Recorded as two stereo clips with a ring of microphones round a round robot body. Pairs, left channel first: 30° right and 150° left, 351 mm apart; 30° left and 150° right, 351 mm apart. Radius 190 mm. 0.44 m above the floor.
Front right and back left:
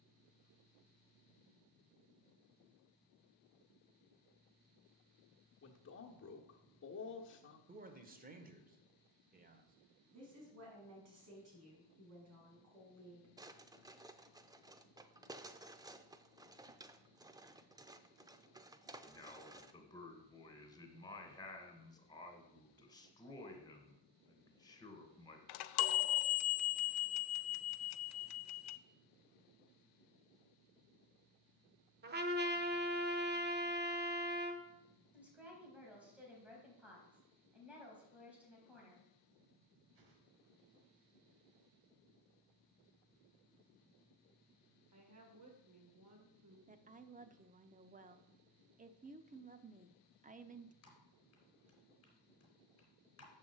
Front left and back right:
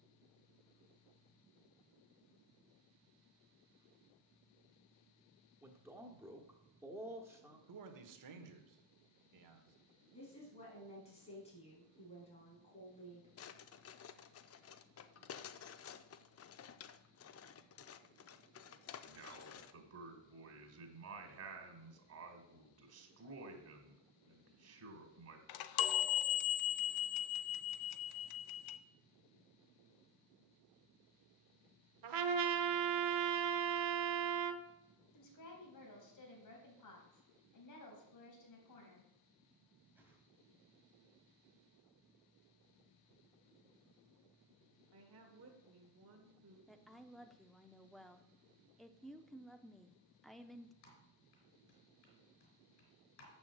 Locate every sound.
5.6 s a man speaking: 70° right, 1.1 m
7.7 s a man speaking: 150° right, 1.5 m
10.1 s a woman speaking: 105° left, 5.5 m
13.4 s a drawer: 70° left, 0.5 m
19.1 s a man speaking: 110° right, 1.9 m
25.5 s a chime: 5° right, 0.5 m
32.0 s a trumpet: 150° right, 1.1 m
35.1 s a woman speaking: 65° left, 3.5 m
40.0 s a whoosh: 125° left, 1.9 m
44.9 s a woman speaking: 175° left, 1.9 m
46.7 s a woman speaking: 120° left, 0.7 m
50.8 s typing on a keyboard: 20° left, 4 m